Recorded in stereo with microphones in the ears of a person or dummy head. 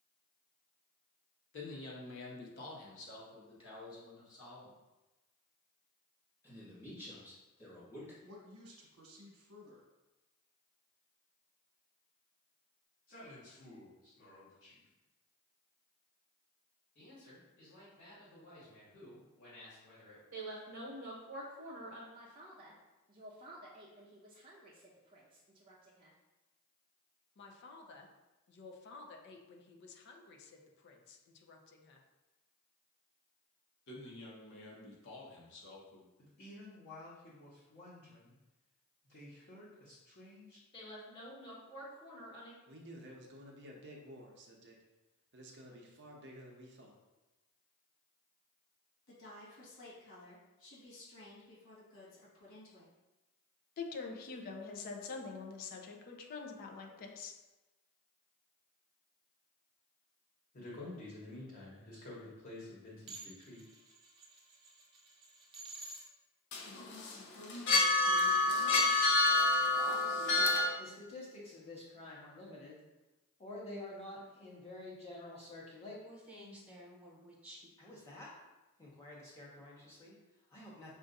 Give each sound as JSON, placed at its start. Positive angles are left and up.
{"t": 1.5, "sound": "a man speaking", "side_deg": 55, "distance_m": 1.0}
{"t": 6.4, "sound": "a man speaking", "side_deg": 15, "distance_m": 1.6}
{"t": 8.2, "sound": "a woman speaking", "side_deg": -85, "distance_m": 1.0}
{"t": 13.1, "sound": "a man speaking", "side_deg": 45, "distance_m": 1.8}
{"t": 16.9, "sound": "a man speaking", "side_deg": 65, "distance_m": 1.8}
{"t": 20.3, "sound": "a woman speaking", "side_deg": -65, "distance_m": 0.9}
{"t": 22.1, "sound": "a man speaking", "side_deg": -30, "distance_m": 0.6}
{"t": 27.4, "sound": "a man speaking", "side_deg": 55, "distance_m": 0.7}
{"t": 33.9, "sound": "a man speaking", "side_deg": 70, "distance_m": 1.2}
{"t": 36.2, "sound": "a man speaking", "side_deg": 45, "distance_m": 1.1}
{"t": 40.7, "sound": "a woman speaking", "side_deg": 30, "distance_m": 1.6}
{"t": 42.7, "sound": "a man speaking", "side_deg": -55, "distance_m": 0.7}
{"t": 49.1, "sound": "a woman speaking", "side_deg": 75, "distance_m": 1.8}
{"t": 53.8, "sound": "a woman speaking", "side_deg": 50, "distance_m": 0.7}
{"t": 60.5, "sound": "a man speaking", "side_deg": 40, "distance_m": 1.2}
{"t": 63.1, "sound": "dishes clattering", "side_deg": -25, "distance_m": 0.7}
{"t": 66.5, "sound": "a chime", "side_deg": 65, "distance_m": 0.8}
{"t": 70.8, "sound": "a man speaking", "side_deg": 25, "distance_m": 0.9}
{"t": 76.0, "sound": "a woman speaking", "side_deg": -10, "distance_m": 0.8}
{"t": 77.8, "sound": "a man speaking", "side_deg": 15, "distance_m": 1.0}